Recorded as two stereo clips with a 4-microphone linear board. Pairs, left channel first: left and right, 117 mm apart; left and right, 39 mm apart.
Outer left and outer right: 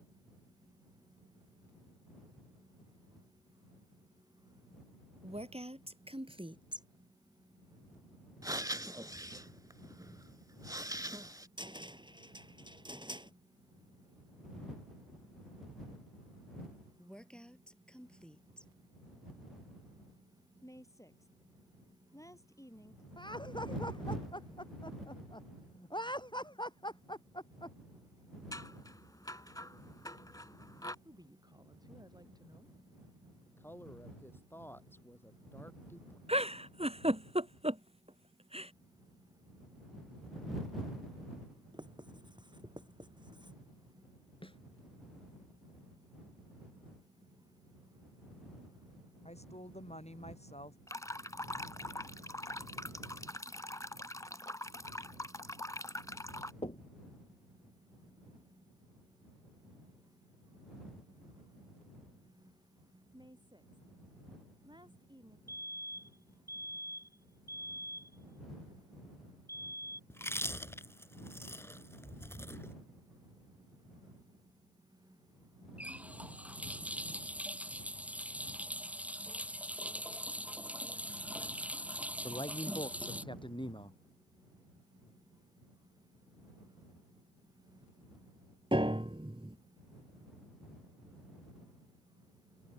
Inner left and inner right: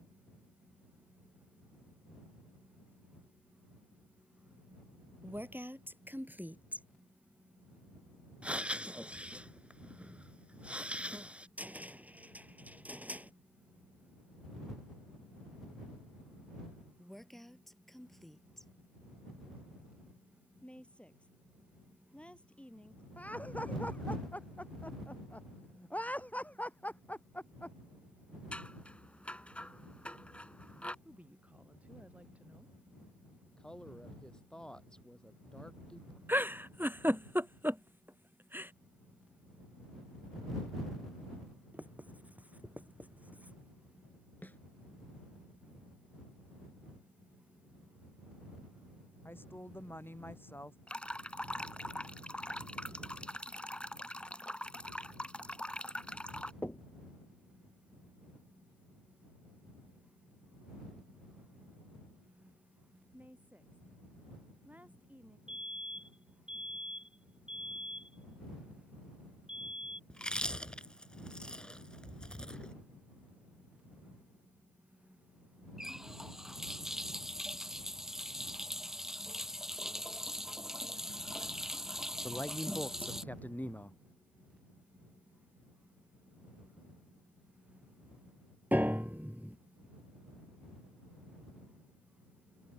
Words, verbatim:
Workout complete. Workout complete. May sixth. Last evening. Who be you calling to? I'd like to know. The color of his thoughts was a dark deep. I stole the money myself. May sixth. Last evening. The lightning bolts of Captain Nemo.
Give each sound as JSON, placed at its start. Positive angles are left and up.
{"t": 5.2, "sound": "a woman speaking", "side_deg": -70}
{"t": 8.4, "sound": "breathing", "side_deg": -35}
{"t": 11.6, "sound": "a cupboard door", "side_deg": -45}
{"t": 17.0, "sound": "a woman speaking", "side_deg": 10}
{"t": 20.6, "sound": "a woman speaking", "side_deg": 30}
{"t": 23.2, "sound": "laughter", "side_deg": 45}
{"t": 28.5, "sound": "scissors", "side_deg": 35}
{"t": 31.1, "sound": "a woman speaking", "side_deg": -40}
{"t": 33.5, "sound": "a woman speaking", "side_deg": 20}
{"t": 36.3, "sound": "a giggle", "side_deg": -65}
{"t": 41.7, "sound": "writing", "side_deg": -45}
{"t": 44.4, "sound": "a snare drum", "side_deg": 55}
{"t": 49.2, "sound": "a woman speaking", "side_deg": 80}
{"t": 50.9, "sound": "dripping", "side_deg": 30}
{"t": 56.6, "sound": "knocking", "side_deg": 60}
{"t": 63.1, "sound": "a woman speaking", "side_deg": -45}
{"t": 65.5, "sound": "a fire alarm", "side_deg": -30}
{"t": 70.1, "sound": "chewing", "side_deg": 25}
{"t": 75.8, "sound": "a running tap", "side_deg": -10}
{"t": 82.2, "sound": "a man speaking", "side_deg": 50}
{"t": 88.7, "sound": "a piano", "side_deg": -50}